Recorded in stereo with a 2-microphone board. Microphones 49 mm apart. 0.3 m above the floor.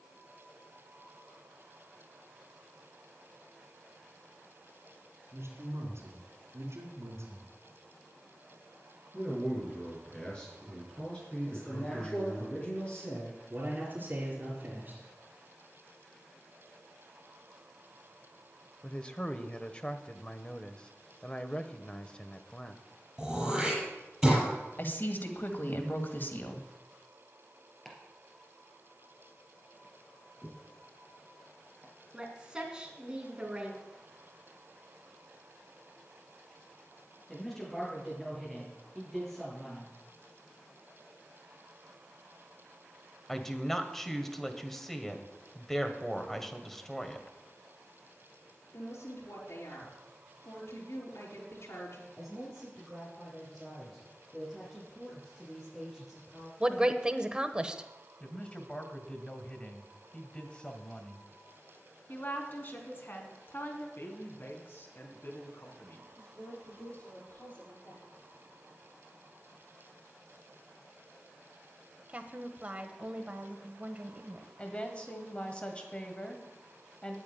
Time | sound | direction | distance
5.3 | a man speaking | 65° right (ahead or behind) | 3.5 m
9.1 | a man speaking | 20° left (ahead or behind) | 5.5 m
11.5 | a man speaking | 20° left (ahead or behind) | 8 m
13.5 | a man speaking | 35° right (ahead or behind) | 4.5 m
18.8 | a man speaking | 25° left (ahead or behind) | 0.9 m
23.2 | throat clearing | 15° right (ahead or behind) | 9.5 m
24.8 | a woman speaking | 45° left (ahead or behind) | 1.8 m
27.9 | chopping | 10° left (ahead or behind) | 3.5 m
32.1 | a woman speaking | 15° right (ahead or behind) | 3.5 m
37.3 | a man speaking | 10° left (ahead or behind) | 6.5 m
43.3 | a woman speaking | 5° left (ahead or behind) | 1.6 m
48.7 | a woman speaking | 80° left | 4.5 m
52.2 | a woman speaking | 5° left (ahead or behind) | 6 m
56.6 | a woman speaking | 20° right (ahead or behind) | 1.0 m
58.2 | a man speaking | 25° left (ahead or behind) | 2.0 m
62.1 | a woman speaking | 45° left (ahead or behind) | 2.5 m
64.0 | a woman speaking | 50° left (ahead or behind) | 3 m
66.2 | a woman speaking | 40° left (ahead or behind) | 8 m
72.1 | a woman speaking | 30° right (ahead or behind) | 1.4 m
74.6 | a woman speaking | 25° left (ahead or behind) | 1.4 m